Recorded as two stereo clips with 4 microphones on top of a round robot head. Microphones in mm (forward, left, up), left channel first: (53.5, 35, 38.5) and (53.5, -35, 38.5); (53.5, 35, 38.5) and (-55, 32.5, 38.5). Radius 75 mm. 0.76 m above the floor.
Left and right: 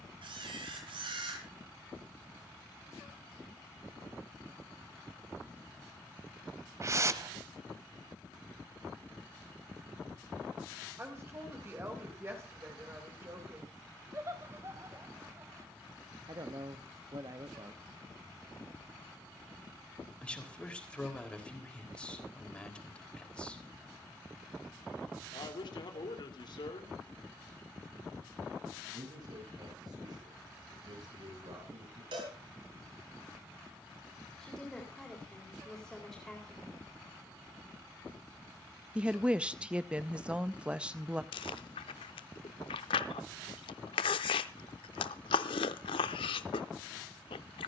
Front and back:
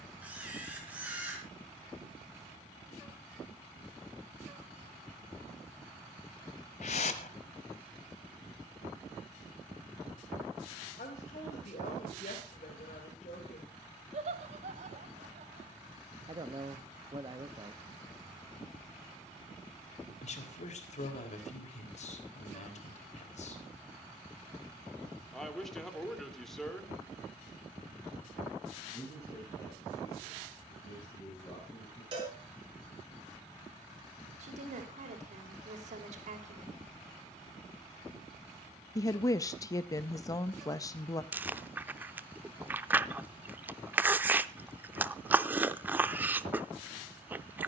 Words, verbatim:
I was told that the L was yesterday, and I was joking. I don't know what I look like. I shall first throw out a few hints on the management of pets. I wish to have a word with you, sir. Using safe pets is useless. It makes the days rocky and confusing. She did not quite attend with so much acumen. He had wished he had been his own flesh and blood.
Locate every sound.
0.2 s a camera shutter: 100° right, 3.5 m
6.8 s a whoosh: 45° right, 1.0 m
11.0 s a woman speaking: 35° right, 3 m
14.1 s laughter: 150° right, 1.3 m
16.3 s a man speaking: 130° right, 0.8 m
20.2 s a man speaking: 15° left, 4 m
25.3 s a man speaking: 90° left, 3 m
28.9 s a man speaking: 65° right, 9 m
32.1 s a cowbell: 120° right, 5 m
34.4 s a woman speaking: 175° left, 3.5 m
39.0 s a woman speaking: 25° right, 0.5 m
41.3 s chewing: 105° left, 0.6 m